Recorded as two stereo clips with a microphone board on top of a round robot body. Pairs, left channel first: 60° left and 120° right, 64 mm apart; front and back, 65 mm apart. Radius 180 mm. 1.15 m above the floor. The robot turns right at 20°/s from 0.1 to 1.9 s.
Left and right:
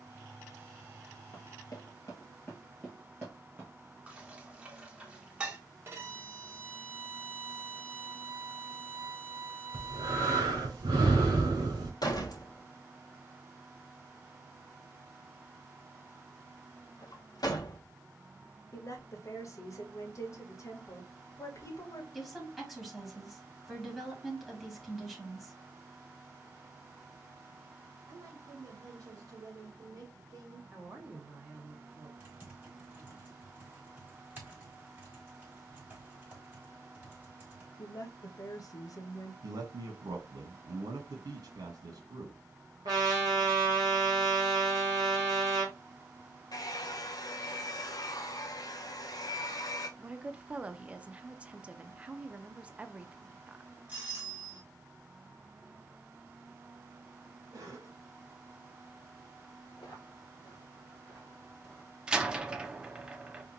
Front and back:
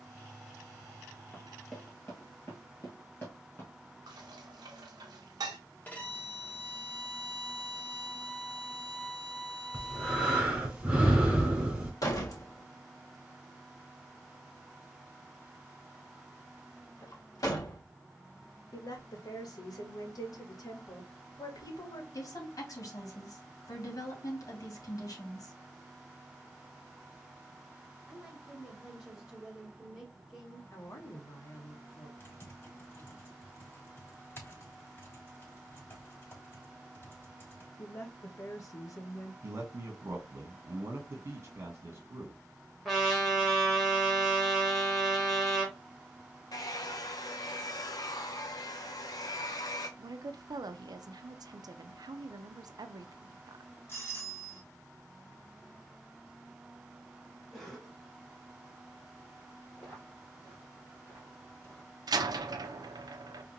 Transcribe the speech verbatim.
He left the Pharisees and went into the temple, where people were... Give some exercises for development of these conditions. I like paying attention to when I'm connecting. How are you, Brian? He left the Pharisees and went... He left me abruptly and went up the beach past this group. What a good fellow he is, and how attentive, and how he remembers everything like that.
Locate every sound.
1.3 s running footsteps: 80° left, 1.3 m; by 3.7 s 55° right, 1.5 m
4.1 s dishes clattering: 165° left, 0.9 m
5.8 s a violin: 65° right, 2.0 m
9.7 s breathing: 105° right, 2.5 m
12.0 s a door slam: 35° left, 1.3 m
18.7 s a woman speaking: 20° left, 1.8 m
22.1 s a woman speaking: 30° right, 2.5 m
28.1 s a woman speaking: 95° right, 2.5 m
30.7 s a woman speaking: 45° right, 2.5 m
32.2 s typing on a keyboard: 55° right, 4 m
37.8 s a woman speaking: 35° left, 1.0 m
39.4 s a man speaking: 130° right, 1.6 m
42.9 s a trumpet: 90° right, 1.0 m
46.5 s a hair dryer: 30° left, 0.7 m
50.0 s a woman speaking: 170° left, 0.8 m
53.9 s a doorbell: 50° right, 4 m
57.5 s a cough: 90° right, 1.6 m
59.8 s footsteps: 65° left, 1.5 m; by 61.9 s 60° right, 2 m
62.1 s a door slam: 165° left, 0.8 m